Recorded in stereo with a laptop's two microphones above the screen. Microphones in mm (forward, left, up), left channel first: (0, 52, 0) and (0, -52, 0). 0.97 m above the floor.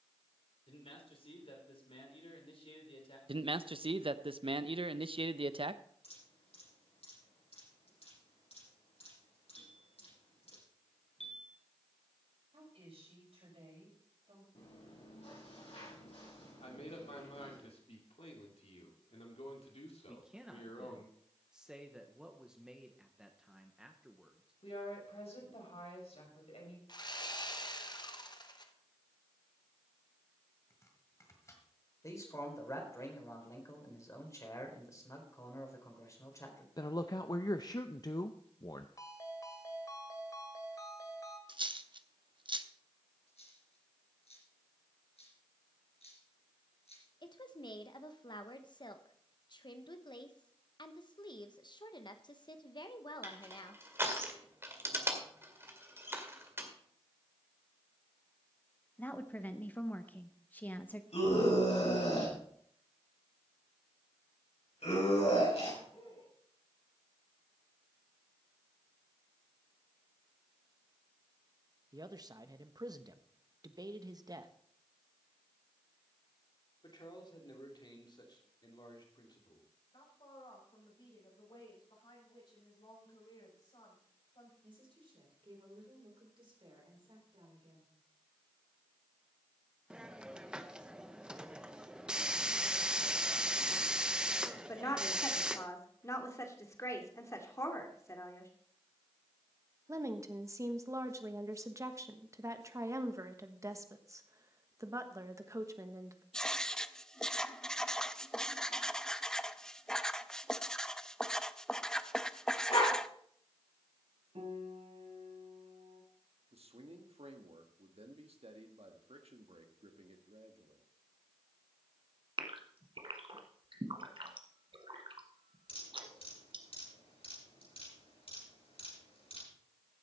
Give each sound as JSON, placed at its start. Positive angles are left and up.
{"t": 0.7, "sound": "a man speaking", "side_deg": 60, "distance_m": 4.0}
{"t": 3.3, "sound": "a man speaking", "side_deg": -60, "distance_m": 0.6}
{"t": 6.0, "sound": "dripping", "side_deg": 75, "distance_m": 8.5}
{"t": 9.6, "sound": "a bell", "side_deg": 80, "distance_m": 4.5}
{"t": 12.5, "sound": "a woman speaking", "side_deg": -70, "distance_m": 6.0}
{"t": 14.6, "sound": "chewing", "side_deg": 75, "distance_m": 5.5}
{"t": 16.6, "sound": "a man speaking", "side_deg": 75, "distance_m": 2.5}
{"t": 20.1, "sound": "a man speaking", "side_deg": -5, "distance_m": 0.8}
{"t": 24.6, "sound": "a woman speaking", "side_deg": 70, "distance_m": 5.0}
{"t": 26.9, "sound": "sawing", "side_deg": 45, "distance_m": 1.1}
{"t": 30.7, "sound": "chopping", "side_deg": 30, "distance_m": 1.6}
{"t": 32.0, "sound": "a man speaking", "side_deg": 30, "distance_m": 4.0}
{"t": 36.8, "sound": "a man speaking", "side_deg": 40, "distance_m": 0.6}
{"t": 39.0, "sound": "a ringtone", "side_deg": 35, "distance_m": 2.0}
{"t": 41.5, "sound": "a dropped coin", "side_deg": -50, "distance_m": 0.6}
{"t": 43.3, "sound": "a dropped coin", "side_deg": 75, "distance_m": 3.5}
{"t": 47.2, "sound": "a woman speaking", "side_deg": 45, "distance_m": 0.9}
{"t": 53.2, "sound": "crushing", "side_deg": -20, "distance_m": 2.0}
{"t": 59.0, "sound": "a woman speaking", "side_deg": 15, "distance_m": 0.6}
{"t": 61.1, "sound": "a scream", "side_deg": 85, "distance_m": 7.0}
{"t": 65.9, "sound": "a man speaking", "side_deg": 75, "distance_m": 8.0}
{"t": 71.9, "sound": "a man speaking", "side_deg": -40, "distance_m": 0.9}
{"t": 76.8, "sound": "a man speaking", "side_deg": 45, "distance_m": 3.0}
{"t": 79.9, "sound": "a woman speaking", "side_deg": 55, "distance_m": 5.5}
{"t": 84.6, "sound": "a woman speaking", "side_deg": -55, "distance_m": 3.5}
{"t": 89.9, "sound": "a hiss", "side_deg": -10, "distance_m": 0.8}
{"t": 94.7, "sound": "a woman speaking", "side_deg": 30, "distance_m": 2.5}
{"t": 99.9, "sound": "a woman speaking", "side_deg": -30, "distance_m": 1.2}
{"t": 106.3, "sound": "writing", "side_deg": 5, "distance_m": 0.6}
{"t": 112.7, "sound": "a dog barking", "side_deg": 65, "distance_m": 7.0}
{"t": 114.3, "sound": "a piano", "side_deg": -65, "distance_m": 3.5}
{"t": 116.5, "sound": "a man speaking", "side_deg": -75, "distance_m": 1.3}
{"t": 122.4, "sound": "a gasp", "side_deg": -60, "distance_m": 1.4}
{"t": 125.7, "sound": "dripping", "side_deg": 65, "distance_m": 9.0}